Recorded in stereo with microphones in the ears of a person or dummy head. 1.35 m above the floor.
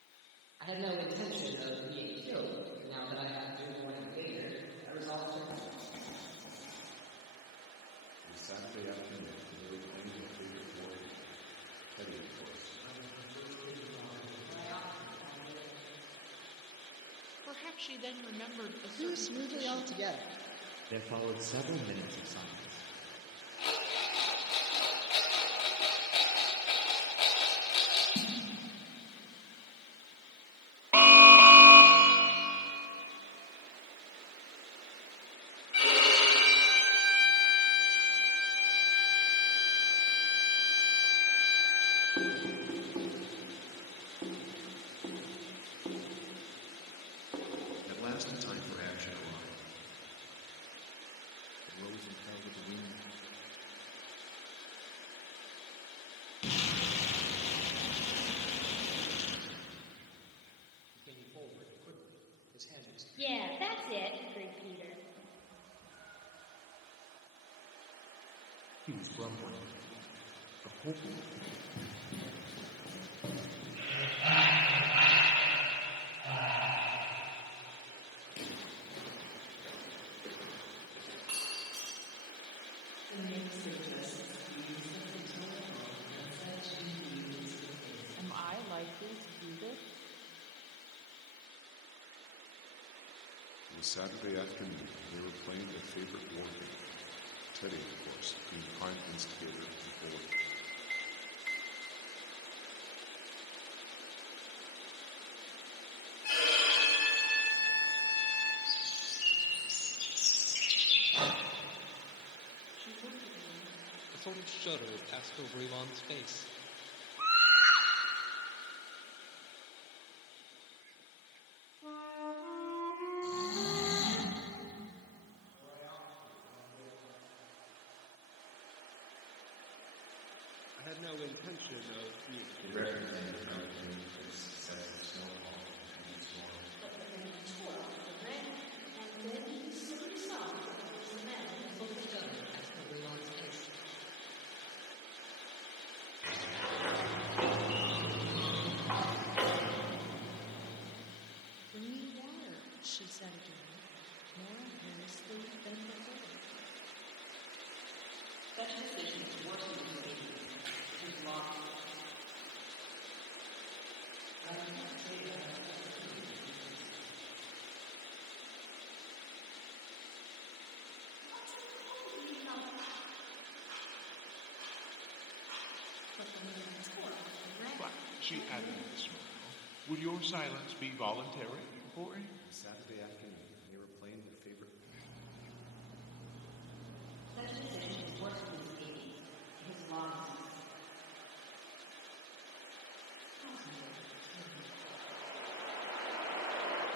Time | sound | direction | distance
0.6 | a man speaking | 25° right (ahead or behind) | 1.8 m
5.5 | writing | 40° left (ahead or behind) | 5 m
8.2 | a man speaking | 45° right (ahead or behind) | 1.6 m
12.8 | a man speaking | 80° left | 4 m
14.4 | a woman speaking | 55° left (ahead or behind) | 3 m
17.5 | a woman speaking | 5° right (ahead or behind) | 0.9 m
19.0 | a woman speaking | 25° right (ahead or behind) | 0.7 m
20.9 | a man speaking | 75° right (ahead or behind) | 0.7 m
23.6 | an alarm clock | 30° left (ahead or behind) | 1.0 m
28.1 | a snare drum | 35° left (ahead or behind) | 2 m
30.9 | an alarm | 5° right (ahead or behind) | 0.9 m
35.7 | a violin | 35° left (ahead or behind) | 2.5 m
42.2 | knocking | 20° right (ahead or behind) | 1.7 m
47.9 | a man speaking | 80° left | 1.4 m
51.7 | a man speaking | 65° left (ahead or behind) | 0.5 m
56.4 | an explosion | 40° left (ahead or behind) | 1.6 m
61.0 | a man speaking | 20° right (ahead or behind) | 1.7 m
63.2 | a woman speaking | 5° left (ahead or behind) | 1.2 m
65.2 | a cat meowing | 70° left (ahead or behind) | 3.5 m
68.9 | a man speaking | 10° right (ahead or behind) | 1.2 m
71.0 | running footsteps | 50° left (ahead or behind) | 2.5 m
73.8 | breathing | 25° right (ahead or behind) | 3.5 m
78.3 | footsteps | 40° left (ahead or behind) | 1.8 m
81.3 | breaking glass | 25° right (ahead or behind) | 4.5 m
83.1 | a woman speaking | 55° left (ahead or behind) | 3.5 m
88.2 | a woman speaking | 35° right (ahead or behind) | 0.6 m
93.7 | a man speaking | 70° left (ahead or behind) | 0.8 m
100.3 | a microwave | 5° left (ahead or behind) | 0.8 m
106.2 | a violin | 50° left (ahead or behind) | 2.5 m
108.7 | a bird | 75° left (ahead or behind) | 4 m
111.1 | breathing | 25° right (ahead or behind) | 0.7 m
112.8 | a woman speaking | 5° right (ahead or behind) | 1.4 m
114.1 | a man speaking | 25° left (ahead or behind) | 0.6 m
117.2 | a scream | 10° right (ahead or behind) | 1.6 m
121.8 | a flute | 15° left (ahead or behind) | 1.4 m
123.2 | snoring | 60° left (ahead or behind) | 1.4 m
125.5 | a woman speaking | 20° left (ahead or behind) | 5.5 m
130.8 | a man speaking | 10° right (ahead or behind) | 0.7 m
132.6 | a man speaking | 45° right (ahead or behind) | 2 m
136.8 | a woman speaking | centre (ahead or behind) | 4.5 m
141.7 | a man speaking | 20° left (ahead or behind) | 1.8 m
146.2 | a sliding door | 5° right (ahead or behind) | 2 m
151.7 | a woman speaking | 25° left (ahead or behind) | 0.9 m
158.6 | a woman speaking | 35° right (ahead or behind) | 3 m
160.4 | a crack | 60° right (ahead or behind) | 2 m
164.4 | a man speaking | 35° right (ahead or behind) | 5 m
171.2 | a woman speaking | 80° left | 3 m
172.8 | ticking | 70° right (ahead or behind) | 3.5 m
176.2 | a woman speaking | 75° left (ahead or behind) | 1.4 m
177.8 | a man speaking | 5° left (ahead or behind) | 0.7 m
182.4 | a man speaking | 65° left (ahead or behind) | 0.9 m
184.8 | cutlery clinking | 75° right (ahead or behind) | 5.5 m
187.4 | a woman speaking | 80° right | 1.8 m
193.4 | a woman speaking | 90° left | 5 m
194.7 | a whoosh | 15° right (ahead or behind) | 2 m